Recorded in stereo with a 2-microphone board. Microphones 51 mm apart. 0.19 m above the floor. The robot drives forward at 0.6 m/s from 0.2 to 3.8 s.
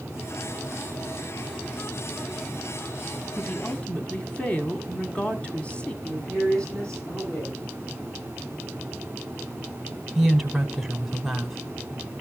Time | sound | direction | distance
3.4 | a woman speaking | 25° left (ahead or behind) | 1.2 m
6.0 | a woman speaking | 20° left (ahead or behind) | 8 m
10.2 | a woman speaking | centre (ahead or behind) | 1.2 m